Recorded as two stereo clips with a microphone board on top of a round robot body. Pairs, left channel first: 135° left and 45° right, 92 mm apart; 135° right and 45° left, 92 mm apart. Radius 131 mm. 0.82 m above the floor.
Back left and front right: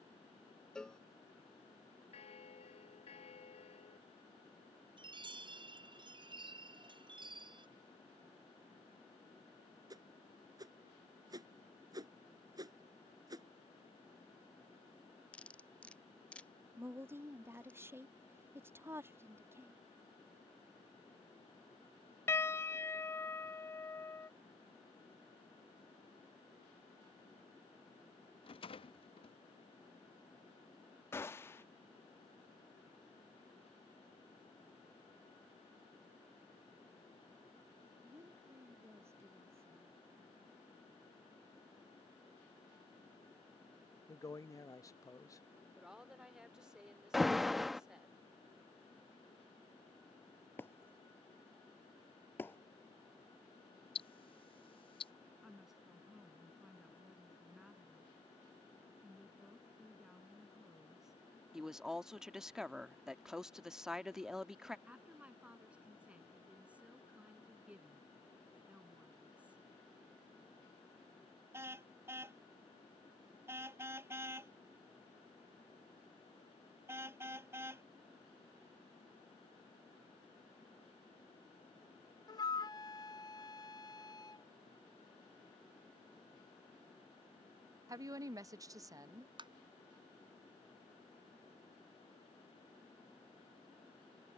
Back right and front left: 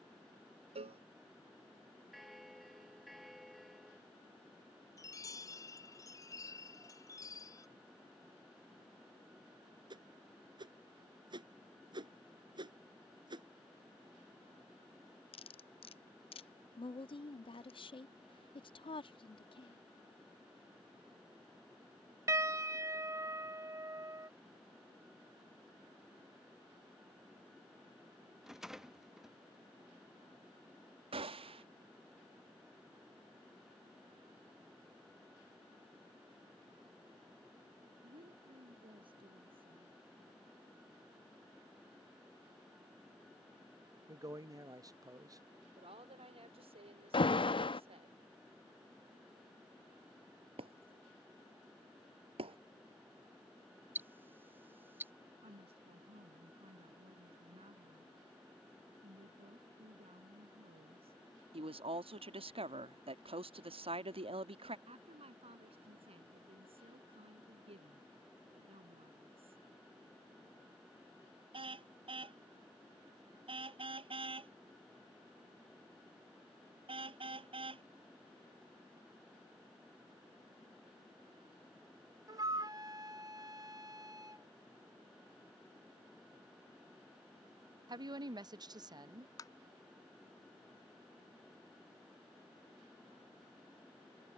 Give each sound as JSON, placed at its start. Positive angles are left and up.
{"t": 0.8, "sound": "a cowbell", "azimuth_deg": 50}
{"t": 2.1, "sound": "a bell", "azimuth_deg": 135}
{"t": 5.0, "sound": "a chime", "azimuth_deg": -80}
{"t": 9.9, "sound": "a whoosh", "azimuth_deg": 5}
{"t": 15.3, "sound": "cutlery clinking", "azimuth_deg": -145}
{"t": 16.8, "sound": "a woman speaking", "azimuth_deg": -110}
{"t": 22.3, "sound": "a piano", "azimuth_deg": 85}
{"t": 28.4, "sound": "a rattle", "azimuth_deg": 130}
{"t": 31.1, "sound": "a gunshot", "azimuth_deg": 70}
{"t": 38.0, "sound": "a woman speaking", "azimuth_deg": 20}
{"t": 44.1, "sound": "a man speaking", "azimuth_deg": 90}
{"t": 45.8, "sound": "a woman speaking", "azimuth_deg": 40}
{"t": 47.1, "sound": "an alarm", "azimuth_deg": -135}
{"t": 50.6, "sound": "breaking glass", "azimuth_deg": 65}
{"t": 54.0, "sound": "ticking", "azimuth_deg": 115}
{"t": 55.4, "sound": "a woman speaking", "azimuth_deg": 40}
{"t": 61.5, "sound": "a woman speaking", "azimuth_deg": 40}
{"t": 64.9, "sound": "a woman speaking", "azimuth_deg": 30}
{"t": 71.5, "sound": "a car horn", "azimuth_deg": 20}
{"t": 82.3, "sound": "a flute", "azimuth_deg": 95}
{"t": 87.9, "sound": "a woman speaking", "azimuth_deg": 5}
{"t": 89.4, "sound": "tapping", "azimuth_deg": -80}